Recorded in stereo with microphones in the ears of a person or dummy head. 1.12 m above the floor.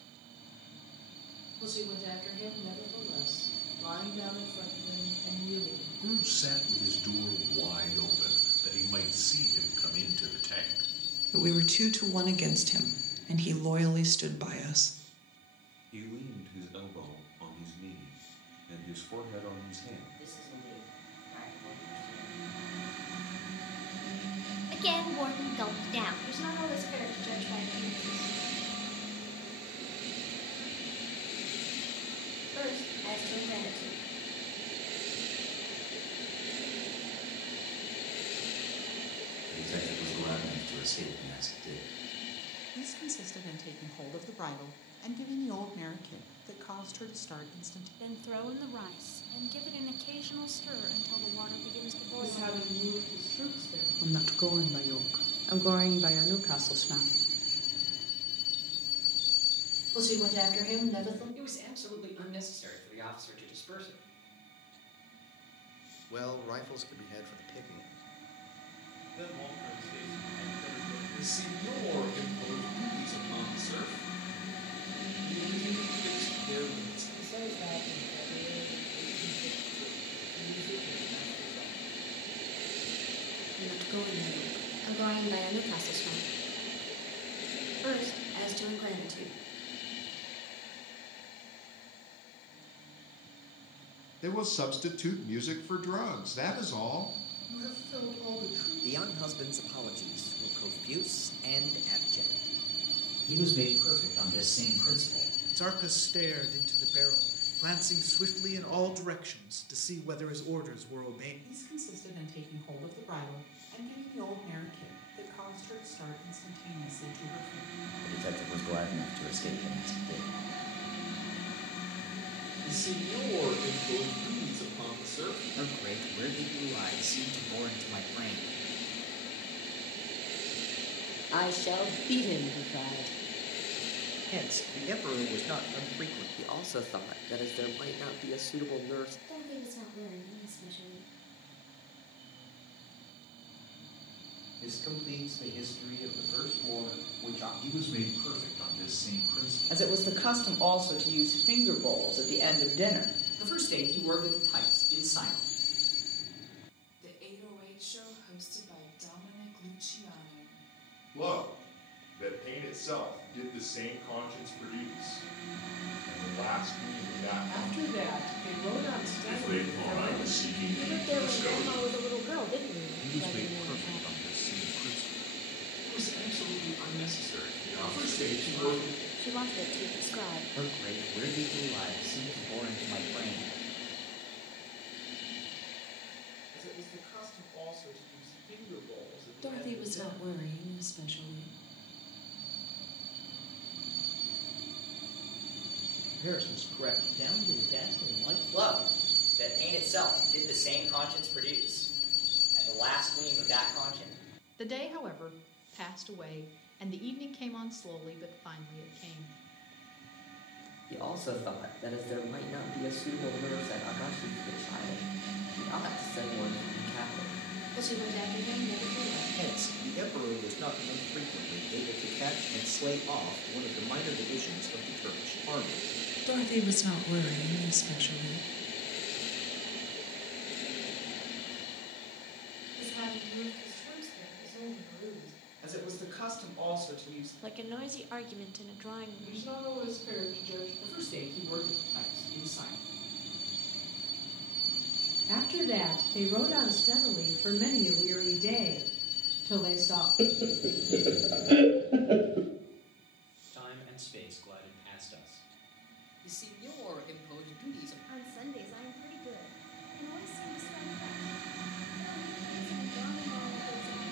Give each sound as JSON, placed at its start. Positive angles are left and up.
{"t": 1.6, "sound": "a woman speaking", "side_deg": -75, "distance_m": 3.0}
{"t": 6.0, "sound": "a man speaking", "side_deg": -80, "distance_m": 1.2}
{"t": 11.3, "sound": "a woman speaking", "side_deg": -40, "distance_m": 1.1}
{"t": 15.9, "sound": "a man speaking", "side_deg": -40, "distance_m": 1.4}
{"t": 20.2, "sound": "a man speaking", "side_deg": -50, "distance_m": 5.0}
{"t": 24.7, "sound": "a woman speaking", "side_deg": 0, "distance_m": 0.8}
{"t": 26.2, "sound": "a woman speaking", "side_deg": 0, "distance_m": 3.5}
{"t": 32.5, "sound": "a woman speaking", "side_deg": -5, "distance_m": 5.5}
{"t": 39.5, "sound": "a man speaking", "side_deg": -50, "distance_m": 2.5}
{"t": 42.8, "sound": "a woman speaking", "side_deg": 20, "distance_m": 0.7}
{"t": 48.0, "sound": "a woman speaking", "side_deg": -85, "distance_m": 0.6}
{"t": 52.2, "sound": "a woman speaking", "side_deg": -45, "distance_m": 1.6}
{"t": 54.0, "sound": "a woman speaking", "side_deg": -15, "distance_m": 1.0}
{"t": 59.9, "sound": "a woman speaking", "side_deg": -15, "distance_m": 4.0}
{"t": 61.4, "sound": "a man speaking", "side_deg": -40, "distance_m": 4.0}
{"t": 66.1, "sound": "a man speaking", "side_deg": 65, "distance_m": 0.9}
{"t": 69.2, "sound": "a man speaking", "side_deg": -20, "distance_m": 2.0}
{"t": 71.2, "sound": "a man speaking", "side_deg": -25, "distance_m": 5.0}
{"t": 77.1, "sound": "a man speaking", "side_deg": -50, "distance_m": 1.0}
{"t": 83.6, "sound": "a woman speaking", "side_deg": -60, "distance_m": 1.4}
{"t": 87.8, "sound": "a woman speaking", "side_deg": -85, "distance_m": 1.7}
{"t": 94.2, "sound": "a man speaking", "side_deg": 40, "distance_m": 1.0}
{"t": 97.5, "sound": "a man speaking", "side_deg": -70, "distance_m": 5.0}
{"t": 98.8, "sound": "a man speaking", "side_deg": -65, "distance_m": 0.8}
{"t": 103.3, "sound": "a man speaking", "side_deg": -50, "distance_m": 2.5}
{"t": 105.6, "sound": "a man speaking", "side_deg": -60, "distance_m": 1.1}
{"t": 111.4, "sound": "a woman speaking", "side_deg": -45, "distance_m": 2.5}
{"t": 118.0, "sound": "a man speaking", "side_deg": -30, "distance_m": 0.7}
{"t": 122.6, "sound": "a man speaking", "side_deg": -40, "distance_m": 2.0}
{"t": 125.6, "sound": "a man speaking", "side_deg": -60, "distance_m": 1.5}
{"t": 131.3, "sound": "a woman speaking", "side_deg": 35, "distance_m": 0.5}
{"t": 134.3, "sound": "a man speaking", "side_deg": -15, "distance_m": 0.9}
{"t": 136.4, "sound": "a man speaking", "side_deg": 75, "distance_m": 0.6}
{"t": 139.3, "sound": "a woman speaking", "side_deg": -80, "distance_m": 3.5}
{"t": 144.6, "sound": "a man speaking", "side_deg": -25, "distance_m": 2.5}
{"t": 147.6, "sound": "a man speaking", "side_deg": 10, "distance_m": 2.0}
{"t": 149.7, "sound": "a woman speaking", "side_deg": -25, "distance_m": 1.1}
{"t": 153.4, "sound": "a man speaking", "side_deg": -80, "distance_m": 3.5}
{"t": 157.0, "sound": "a woman speaking", "side_deg": 0, "distance_m": 2.5}
{"t": 161.1, "sound": "a man speaking", "side_deg": 35, "distance_m": 3.0}
{"t": 167.5, "sound": "a woman speaking", "side_deg": -15, "distance_m": 3.0}
{"t": 169.3, "sound": "a man speaking", "side_deg": -85, "distance_m": 2.5}
{"t": 170.8, "sound": "a woman speaking", "side_deg": 5, "distance_m": 0.9}
{"t": 173.0, "sound": "a man speaking", "side_deg": 10, "distance_m": 0.5}
{"t": 175.8, "sound": "a man speaking", "side_deg": 5, "distance_m": 5.0}
{"t": 177.8, "sound": "a man speaking", "side_deg": -10, "distance_m": 2.0}
{"t": 179.2, "sound": "a woman speaking", "side_deg": 10, "distance_m": 0.7}
{"t": 180.6, "sound": "a man speaking", "side_deg": -10, "distance_m": 0.8}
{"t": 186.5, "sound": "a woman speaking", "side_deg": 35, "distance_m": 4.0}
{"t": 189.4, "sound": "a woman speaking", "side_deg": 15, "distance_m": 1.7}
{"t": 196.0, "sound": "a man speaking", "side_deg": -35, "distance_m": 0.8}
{"t": 198.5, "sound": "a man speaking", "side_deg": -55, "distance_m": 5.0}
{"t": 204.6, "sound": "a woman speaking", "side_deg": 0, "distance_m": 1.0}
{"t": 210.9, "sound": "a man speaking", "side_deg": 10, "distance_m": 2.5}
{"t": 217.8, "sound": "a woman speaking", "side_deg": 20, "distance_m": 3.0}
{"t": 219.4, "sound": "a man speaking", "side_deg": -50, "distance_m": 1.3}
{"t": 226.3, "sound": "a woman speaking", "side_deg": 60, "distance_m": 1.0}
{"t": 232.8, "sound": "a woman speaking", "side_deg": -80, "distance_m": 5.0}
{"t": 235.6, "sound": "a woman speaking", "side_deg": -55, "distance_m": 4.5}
{"t": 237.4, "sound": "a woman speaking", "side_deg": -5, "distance_m": 0.7}
{"t": 239.2, "sound": "a woman speaking", "side_deg": 0, "distance_m": 3.5}
{"t": 240.8, "sound": "a man speaking", "side_deg": -40, "distance_m": 2.5}
{"t": 245.3, "sound": "a woman speaking", "side_deg": -20, "distance_m": 1.3}
{"t": 250.2, "sound": "laughter", "side_deg": -25, "distance_m": 0.6}
{"t": 253.5, "sound": "a man speaking", "side_deg": -40, "distance_m": 1.9}
{"t": 256.2, "sound": "a man speaking", "side_deg": 25, "distance_m": 1.5}
{"t": 258.1, "sound": "a woman speaking", "side_deg": -50, "distance_m": 1.4}